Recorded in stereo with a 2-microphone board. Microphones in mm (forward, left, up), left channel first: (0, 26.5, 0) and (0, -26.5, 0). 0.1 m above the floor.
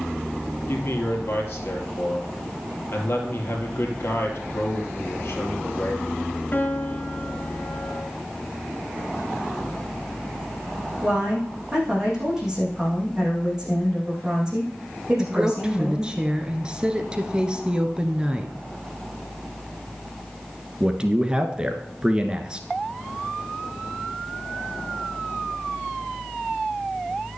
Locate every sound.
0.7 s a man speaking: 55° left (ahead or behind), 2.5 m
6.5 s a piano: 40° left (ahead or behind), 2 m
11.0 s a woman speaking: 10° right (ahead or behind), 7 m
15.2 s a woman speaking: 20° right (ahead or behind), 1.4 m
20.8 s a man speaking: 20° right (ahead or behind), 1.3 m